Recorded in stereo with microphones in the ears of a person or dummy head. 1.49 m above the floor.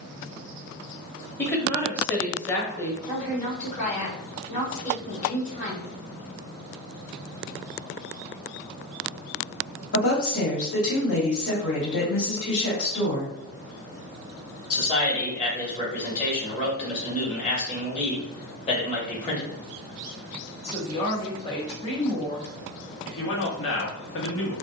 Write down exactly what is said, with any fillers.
He could not have said exactly. Tell her not to cry out, not to take me any time. Above stairs, the two ladies separated at Missus Touchette's door. Society, at his representation, wrote to Mister Newton asking leave that it might be printed. So the Army played three more. If you went off now, and the new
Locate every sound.
1.4 s a woman speaking: 15° left (ahead or behind), 0.8 m
3.0 s a woman speaking: 45° left (ahead or behind), 1.3 m
9.9 s a woman speaking: 75° left (ahead or behind), 1.5 m
14.7 s a man speaking: 40° left (ahead or behind), 1.3 m
20.6 s a woman speaking: 35° left (ahead or behind), 1.0 m
23.1 s a man speaking: 80° left, 1.1 m